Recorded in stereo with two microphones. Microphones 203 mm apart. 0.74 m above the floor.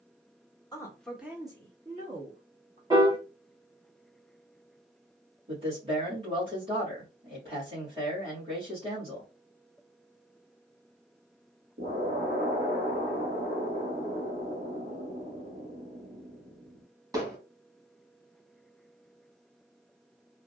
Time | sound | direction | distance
0.7 | a woman speaking | 20° left (ahead or behind) | 0.8 m
2.9 | a piano | 20° right (ahead or behind) | 1.1 m
5.5 | a man speaking | 30° right (ahead or behind) | 1.8 m
11.8 | an explosion | 65° right (ahead or behind) | 1.1 m
17.1 | hammering | 20° right (ahead or behind) | 2 m